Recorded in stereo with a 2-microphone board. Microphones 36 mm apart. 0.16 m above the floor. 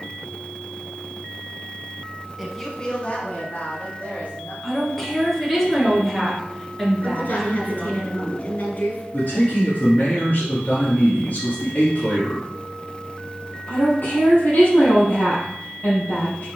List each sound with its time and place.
2.4 s a woman speaking: centre (ahead or behind), 1.2 m; by 4.5 s 65° left (ahead or behind), 2.5 m
4.6 s a woman speaking: centre (ahead or behind), 2.5 m
7.0 s a woman speaking: 55° left (ahead or behind), 3 m
9.1 s a man speaking: 50° left (ahead or behind), 2.5 m
13.7 s a woman speaking: 50° left (ahead or behind), 3.5 m